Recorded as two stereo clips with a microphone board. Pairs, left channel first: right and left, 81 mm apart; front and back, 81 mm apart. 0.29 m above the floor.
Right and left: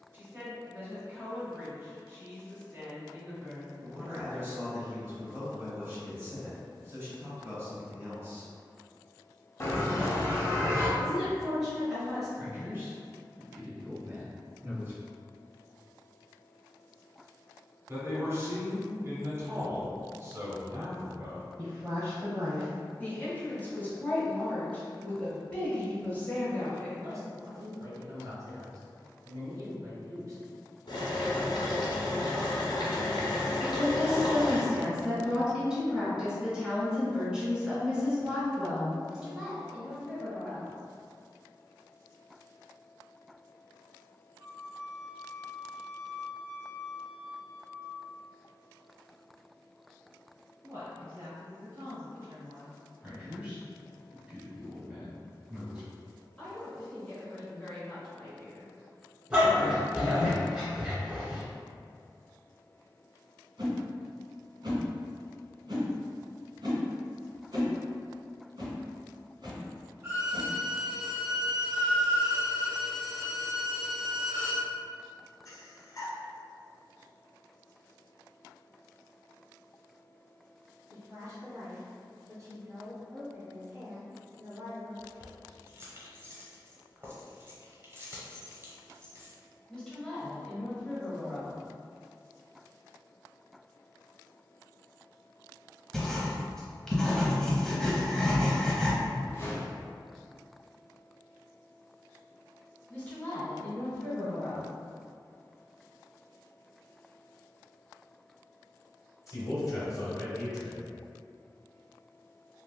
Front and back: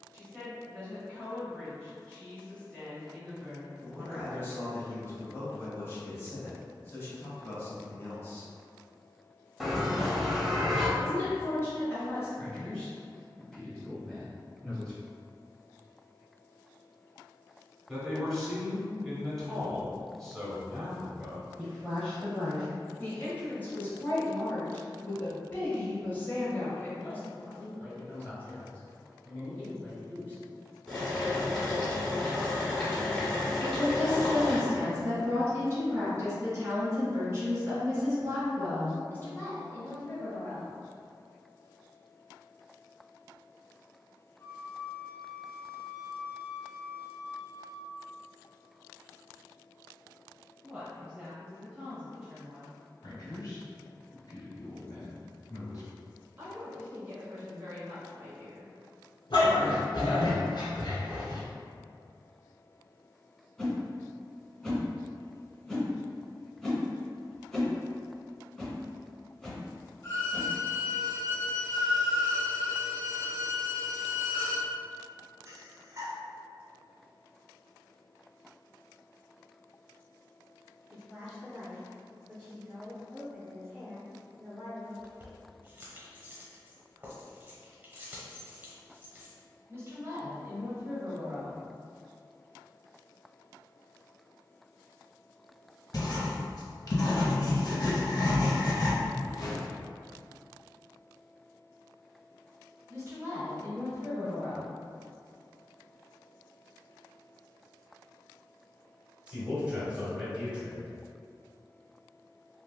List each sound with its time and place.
0.1 s a woman speaking: 60° left, 1.5 m
3.8 s a man speaking: 45° left, 1.3 m
9.6 s a bell: 90° right, 0.7 m
11.0 s a woman speaking: 10° left, 1.0 m
12.4 s a man speaking: 70° left, 1.4 m
17.9 s a man speaking: 80° left, 1.0 m
21.6 s a woman speaking: 100° left, 1.1 m
23.0 s a woman speaking: 40° right, 1.1 m
27.0 s a man speaking: 60° left, 1.7 m
30.9 s boiling: 80° right, 1.2 m
33.6 s a woman speaking: 170° left, 1.3 m
39.1 s a woman speaking: 20° left, 1.0 m
44.4 s a flute: 25° left, 1.6 m
50.6 s a woman speaking: 105° left, 1.2 m
53.0 s a man speaking: 20° left, 1.9 m
56.4 s a woman speaking: 145° right, 1.4 m
59.3 s a dog barking: 15° left, 1.3 m
63.6 s a whoosh: 80° left, 1.9 m
70.0 s a violin: 35° left, 1.3 m
75.5 s breathing: 130° right, 0.7 m
80.9 s a woman speaking: 80° left, 1.8 m
85.0 s keys jangling: 120° left, 0.9 m
89.7 s a woman speaking: 155° right, 1.2 m
95.9 s writing: 10° right, 0.7 m
99.3 s a whoosh: 35° right, 0.9 m
102.9 s a woman speaking: 140° right, 1.8 m
109.3 s a man speaking: 110° right, 1.4 m